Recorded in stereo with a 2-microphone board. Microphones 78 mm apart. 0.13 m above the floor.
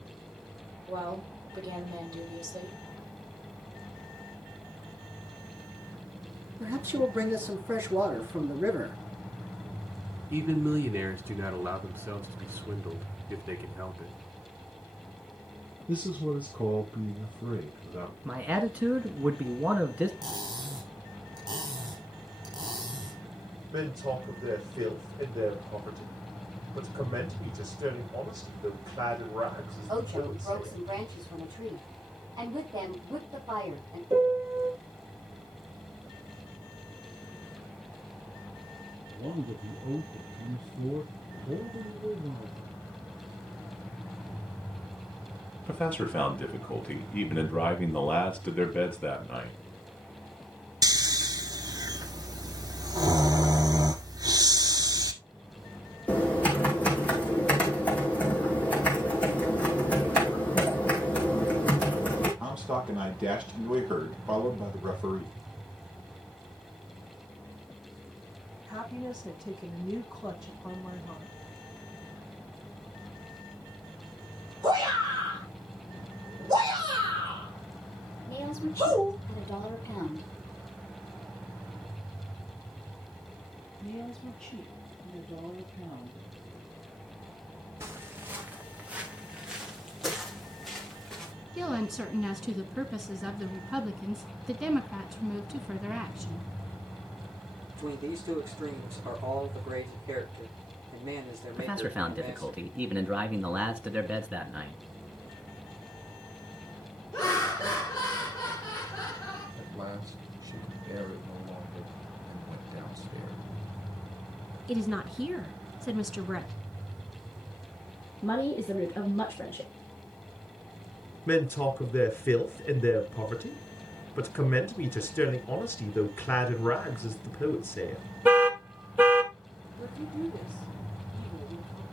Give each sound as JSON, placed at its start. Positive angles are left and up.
{"t": 0.9, "sound": "a woman speaking", "side_deg": -45, "distance_m": 5.0}
{"t": 6.6, "sound": "a man speaking", "side_deg": -25, "distance_m": 2.5}
{"t": 10.3, "sound": "a man speaking", "side_deg": -25, "distance_m": 1.7}
{"t": 15.9, "sound": "a man speaking", "side_deg": -20, "distance_m": 2.5}
{"t": 18.2, "sound": "a man speaking", "side_deg": -15, "distance_m": 1.3}
{"t": 20.2, "sound": "cutlery clinking", "side_deg": -60, "distance_m": 5.0}
{"t": 23.7, "sound": "a man speaking", "side_deg": -45, "distance_m": 7.0}
{"t": 29.9, "sound": "a woman speaking", "side_deg": -55, "distance_m": 7.5}
{"t": 34.1, "sound": "a piano", "side_deg": -30, "distance_m": 0.9}
{"t": 39.1, "sound": "a man speaking", "side_deg": -65, "distance_m": 3.0}
{"t": 45.7, "sound": "a man speaking", "side_deg": 20, "distance_m": 2.5}
{"t": 50.8, "sound": "snoring", "side_deg": -55, "distance_m": 1.0}
{"t": 56.1, "sound": "typing on a keyboard", "side_deg": 15, "distance_m": 3.0}
{"t": 62.4, "sound": "a man speaking", "side_deg": -10, "distance_m": 4.5}
{"t": 68.7, "sound": "a woman speaking", "side_deg": -5, "distance_m": 6.5}
{"t": 74.6, "sound": "a shout", "side_deg": -45, "distance_m": 6.5}
{"t": 78.3, "sound": "a woman speaking", "side_deg": 30, "distance_m": 3.5}
{"t": 83.8, "sound": "a woman speaking", "side_deg": 10, "distance_m": 4.0}
{"t": 87.8, "sound": "footsteps", "side_deg": -35, "distance_m": 1.7}
{"t": 91.6, "sound": "a woman speaking", "side_deg": -5, "distance_m": 1.1}
{"t": 97.7, "sound": "a man speaking", "side_deg": -35, "distance_m": 8.0}
{"t": 101.6, "sound": "a man speaking", "side_deg": -15, "distance_m": 1.1}
{"t": 107.1, "sound": "laughter", "side_deg": 30, "distance_m": 2.5}
{"t": 109.6, "sound": "a man speaking", "side_deg": -45, "distance_m": 2.5}
{"t": 114.7, "sound": "a woman speaking", "side_deg": -5, "distance_m": 1.1}
{"t": 118.2, "sound": "a woman speaking", "side_deg": 30, "distance_m": 1.4}
{"t": 121.3, "sound": "a man speaking", "side_deg": 25, "distance_m": 1.6}
{"t": 128.2, "sound": "an alarm", "side_deg": -20, "distance_m": 1.0}
{"t": 129.8, "sound": "a woman speaking", "side_deg": -20, "distance_m": 6.0}